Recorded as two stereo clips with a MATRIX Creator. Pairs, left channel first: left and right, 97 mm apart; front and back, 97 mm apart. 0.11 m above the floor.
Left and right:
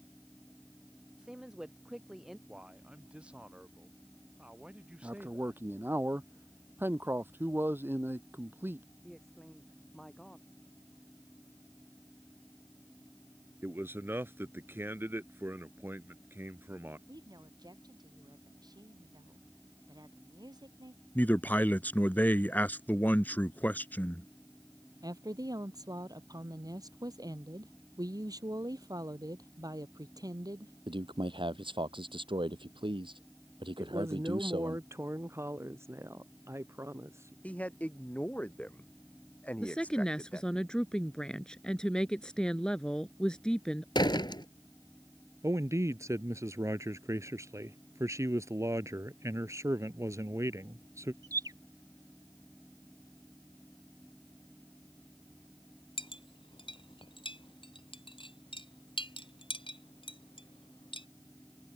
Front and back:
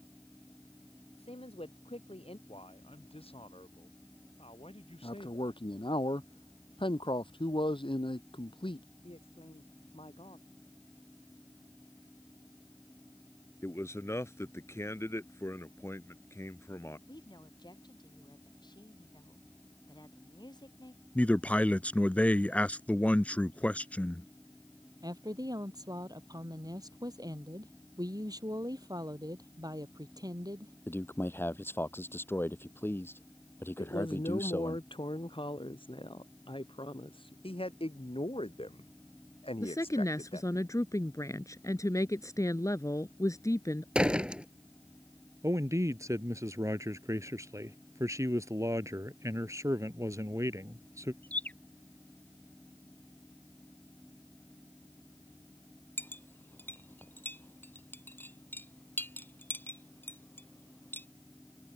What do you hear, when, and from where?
1.2 s a woman speaking: 5° right; by 2.4 s straight ahead
2.5 s a man speaking: 10° right
5.0 s a man speaking: 20° right
9.0 s a man speaking: 5° left
13.6 s a man speaking: 40° right
17.1 s a woman speaking: 40° right
21.1 s a man speaking: 50° left
25.0 s a woman speaking: 135° right
30.9 s a man speaking: 65° right
33.8 s a woman speaking: 25° right
37.4 s a man speaking: 15° left
39.6 s a woman speaking: 15° left
44.0 s a door slam: 105° left
45.4 s a man speaking: 135° right
51.2 s a bird: 65° right
56.0 s a clink: 70° left